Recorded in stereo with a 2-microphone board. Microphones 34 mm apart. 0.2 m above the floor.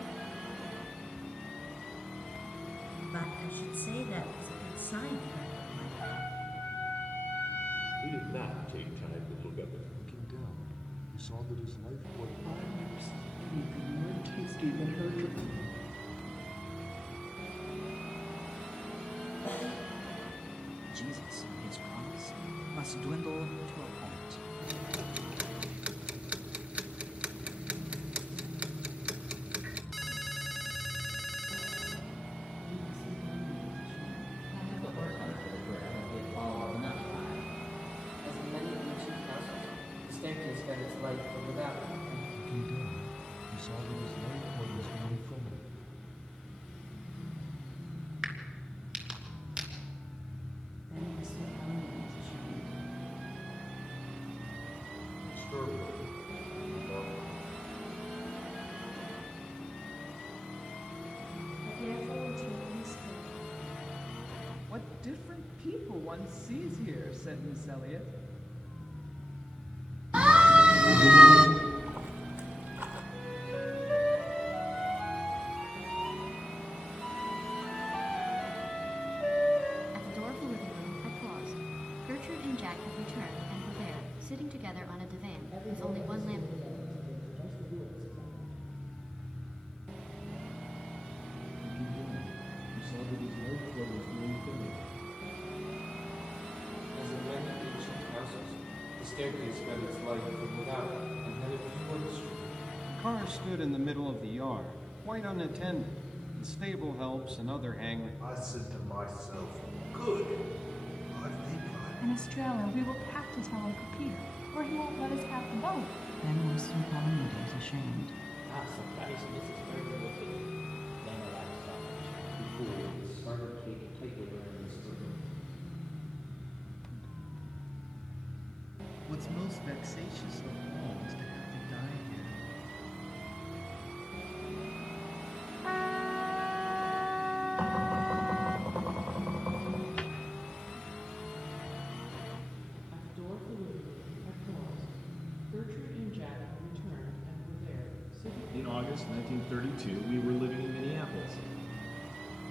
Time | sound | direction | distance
3.1 | a woman speaking | 60° left (ahead or behind) | 2.5 m
6.0 | a trumpet | 50° left (ahead or behind) | 8.5 m
8.0 | a man speaking | 55° left (ahead or behind) | 4 m
10.0 | a man speaking | 20° left (ahead or behind) | 1.0 m
12.4 | a woman speaking | 65° right (ahead or behind) | 4.5 m
15.4 | a thud | 40° left (ahead or behind) | 4 m
19.4 | a snare drum | 70° left (ahead or behind) | 8.5 m
20.9 | a man speaking | 20° right (ahead or behind) | 1.2 m
24.6 | ticking | 35° right (ahead or behind) | 0.9 m
29.9 | a ringtone | centre (ahead or behind) | 0.8 m
32.6 | a woman speaking | 40° right (ahead or behind) | 2.5 m
34.5 | a man speaking | 20° left (ahead or behind) | 6 m
38.2 | a man speaking | 70° right (ahead or behind) | 6.5 m
42.4 | a man speaking | 25° left (ahead or behind) | 1.3 m
48.2 | a crack | 25° right (ahead or behind) | 3 m
50.9 | a woman speaking | 20° right (ahead or behind) | 10 m
55.2 | a man speaking | 60° left (ahead or behind) | 6 m
61.6 | a woman speaking | centre (ahead or behind) | 8.5 m
64.7 | a woman speaking | 25° right (ahead or behind) | 1.2 m
70.1 | a siren | 40° right (ahead or behind) | 2 m
71.6 | a splash | 70° right (ahead or behind) | 1.9 m
73.1 | a flute | centre (ahead or behind) | 4 m
79.9 | a woman speaking | 35° right (ahead or behind) | 1.7 m
85.5 | a man speaking | 30° right (ahead or behind) | 5.5 m
91.6 | a man speaking | 40° right (ahead or behind) | 1.9 m
97.0 | a man speaking | 35° right (ahead or behind) | 6.5 m
102.9 | a man speaking | 25° right (ahead or behind) | 1.1 m
108.2 | a man speaking | 20° right (ahead or behind) | 8.5 m
112.0 | a woman speaking | 25° left (ahead or behind) | 1.2 m
116.2 | a woman speaking | 30° left (ahead or behind) | 1.4 m
118.5 | a man speaking | 40° right (ahead or behind) | 5 m
122.4 | a man speaking | 40° left (ahead or behind) | 5.5 m
129.1 | a man speaking | 5° right (ahead or behind) | 1.7 m
135.6 | a trumpet | 15° right (ahead or behind) | 0.6 m
137.6 | knocking | 80° right | 5.5 m
140.0 | a cupboard door | 30° left (ahead or behind) | 1.8 m
142.9 | a woman speaking | 35° right (ahead or behind) | 5 m
148.5 | a man speaking | 20° right (ahead or behind) | 1.7 m